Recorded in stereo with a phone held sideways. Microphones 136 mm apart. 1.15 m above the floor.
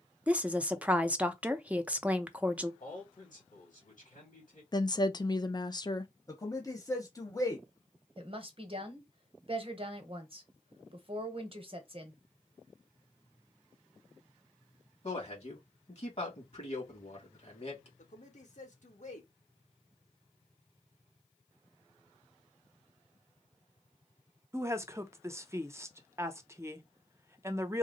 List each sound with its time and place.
0.3 s a woman speaking: 10° right (ahead or behind), 0.5 m
2.8 s a man speaking: 75° left (ahead or behind), 2.5 m
4.7 s a woman speaking: 30° left (ahead or behind), 0.5 m
6.3 s a man speaking: 25° left (ahead or behind), 0.9 m
8.2 s a woman speaking: 40° right (ahead or behind), 1.0 m
15.0 s a man speaking: 50° left (ahead or behind), 2.5 m
18.0 s a man speaking: 65° left (ahead or behind), 1.3 m
24.5 s a woman speaking: 20° right (ahead or behind), 0.6 m